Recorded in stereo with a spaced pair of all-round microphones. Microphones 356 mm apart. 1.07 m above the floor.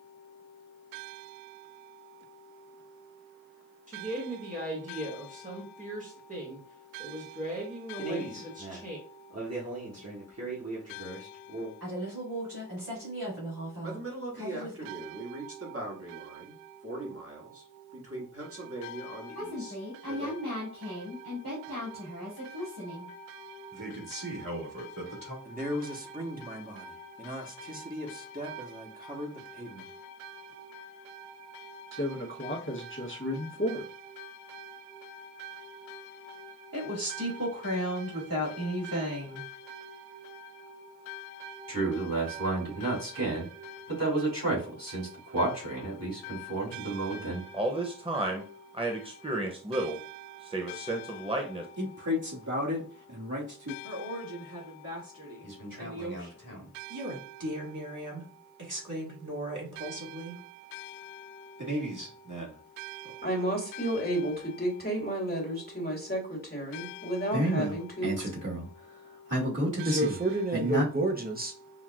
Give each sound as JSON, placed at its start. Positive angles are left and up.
{"t": 3.9, "sound": "a woman speaking", "side_deg": -25, "distance_m": 1.1}
{"t": 8.0, "sound": "a man speaking", "side_deg": -50, "distance_m": 1.0}
{"t": 11.8, "sound": "a woman speaking", "side_deg": -90, "distance_m": 2.5}
{"t": 13.8, "sound": "a man speaking", "side_deg": -40, "distance_m": 1.2}
{"t": 19.4, "sound": "a woman speaking", "side_deg": -85, "distance_m": 2.0}
{"t": 23.7, "sound": "a man speaking", "side_deg": -75, "distance_m": 1.7}
{"t": 25.4, "sound": "a man speaking", "side_deg": -25, "distance_m": 0.8}
{"t": 31.9, "sound": "a man speaking", "side_deg": 35, "distance_m": 1.0}
{"t": 36.7, "sound": "a woman speaking", "side_deg": -85, "distance_m": 2.5}
{"t": 41.7, "sound": "a man speaking", "side_deg": -75, "distance_m": 2.5}
{"t": 47.5, "sound": "a man speaking", "side_deg": -15, "distance_m": 0.5}
{"t": 51.8, "sound": "a man speaking", "side_deg": -65, "distance_m": 1.9}
{"t": 53.8, "sound": "a woman speaking", "side_deg": -75, "distance_m": 2.5}
{"t": 55.4, "sound": "a man speaking", "side_deg": -75, "distance_m": 2.5}
{"t": 56.9, "sound": "a woman speaking", "side_deg": -60, "distance_m": 1.6}
{"t": 61.6, "sound": "a man speaking", "side_deg": -65, "distance_m": 1.4}
{"t": 63.2, "sound": "a woman speaking", "side_deg": 30, "distance_m": 1.6}
{"t": 67.3, "sound": "a man speaking", "side_deg": -60, "distance_m": 1.9}
{"t": 69.8, "sound": "a man speaking", "side_deg": -25, "distance_m": 0.6}